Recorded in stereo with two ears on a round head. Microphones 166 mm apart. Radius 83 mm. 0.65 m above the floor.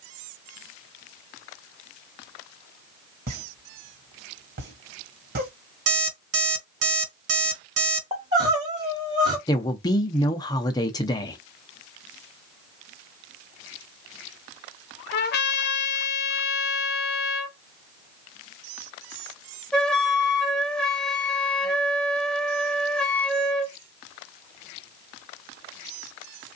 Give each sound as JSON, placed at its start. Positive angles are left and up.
{"t": 3.3, "sound": "a pop", "side_deg": -55, "distance_m": 1.3}
{"t": 5.9, "sound": "an alarm clock", "side_deg": -70, "distance_m": 1.7}
{"t": 8.1, "sound": "crying", "side_deg": -20, "distance_m": 1.2}
{"t": 9.5, "sound": "a woman speaking", "side_deg": 20, "distance_m": 0.6}
{"t": 15.1, "sound": "a trumpet", "side_deg": 60, "distance_m": 0.6}
{"t": 19.7, "sound": "a flute", "side_deg": 5, "distance_m": 0.7}